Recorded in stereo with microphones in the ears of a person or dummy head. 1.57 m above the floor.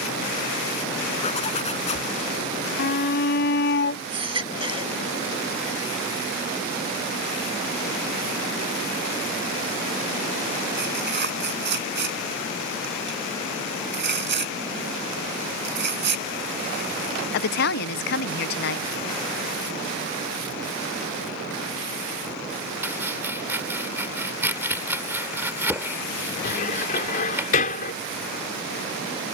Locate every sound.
1.2 s a zipper: 35° left (ahead or behind)
2.8 s a shout: 60° left (ahead or behind)
4.1 s a baby crying: 25° right (ahead or behind)
10.8 s tearing paper: 55° right (ahead or behind)
17.3 s a woman speaking: 65° left (ahead or behind)
22.8 s chopping: 10° right (ahead or behind)
26.4 s a cupboard door: 45° left (ahead or behind)